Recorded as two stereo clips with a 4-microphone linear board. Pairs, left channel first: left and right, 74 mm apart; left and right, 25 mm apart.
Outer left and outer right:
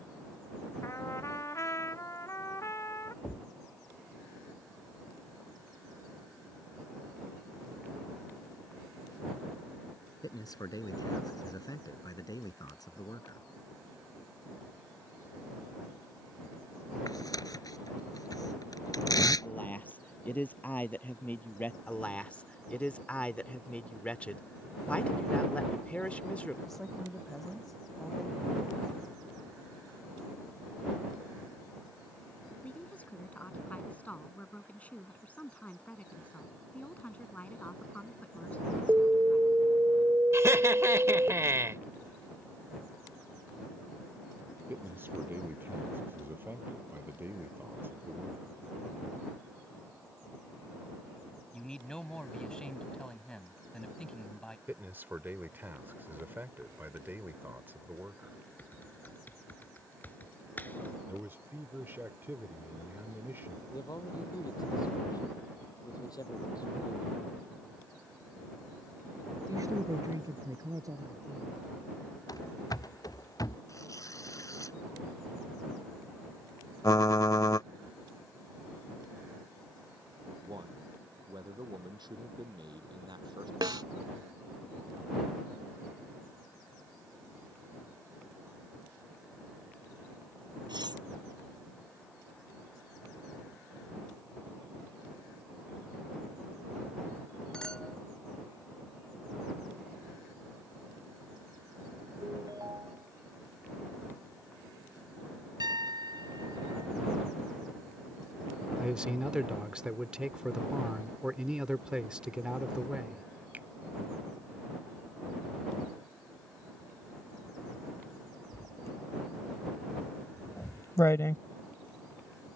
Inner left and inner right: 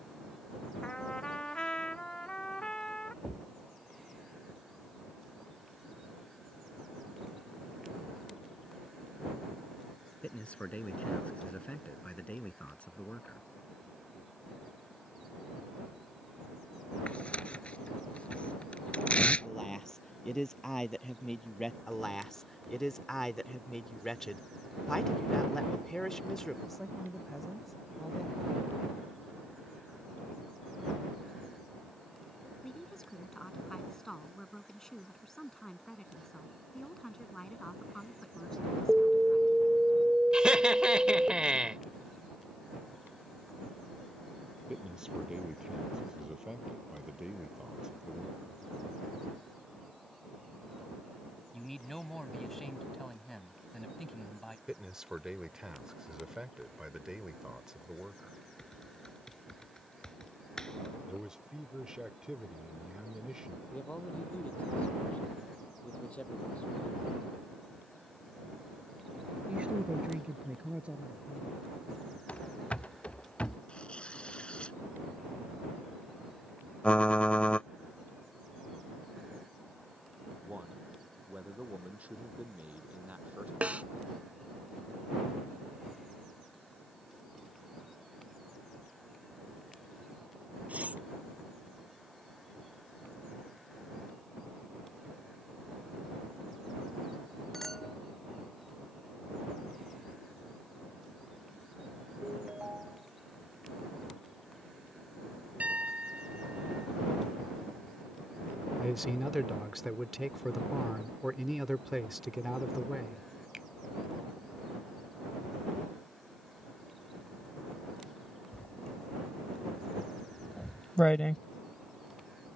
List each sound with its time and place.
0.8 s a trumpet: 40° left (ahead or behind)
3.2 s a thud: 10° left (ahead or behind)
10.2 s a man speaking: 60° left (ahead or behind)
17.1 s tearing paper: 55° left (ahead or behind)
19.4 s a man speaking: 25° left (ahead or behind)
21.9 s a man speaking: 20° left (ahead or behind)
26.6 s a woman speaking: 5° left (ahead or behind)
32.6 s a woman speaking: 20° left (ahead or behind)
38.9 s an alarm: 40° right (ahead or behind)
40.3 s laughter: 40° right (ahead or behind)
44.7 s a man speaking: 30° right (ahead or behind)
51.5 s a man speaking: 15° left (ahead or behind)
54.7 s a man speaking: 30° right (ahead or behind)
58.6 s typing on a keyboard: 25° left (ahead or behind)
61.1 s a man speaking: 30° right (ahead or behind)
63.7 s a man speaking: 55° left (ahead or behind)
69.5 s a woman speaking: 55° right (ahead or behind)
72.3 s running footsteps: 60° left (ahead or behind); by 73.6 s 55° left (ahead or behind)
73.7 s tearing paper: 45° left (ahead or behind)
76.8 s typing on a keyboard: 55° left (ahead or behind)
80.4 s a man speaking: 85° right
83.6 s a snare drum: 75° right (ahead or behind)
90.7 s cutlery clinking: 85° right
97.5 s a clink: 10° left (ahead or behind)
102.2 s a ringtone: 60° right (ahead or behind)
105.6 s a piano: 70° right (ahead or behind)
108.8 s a man speaking: 15° right (ahead or behind)
113.5 s a finger snap: 20° right (ahead or behind)
118.5 s writing: 45° left (ahead or behind)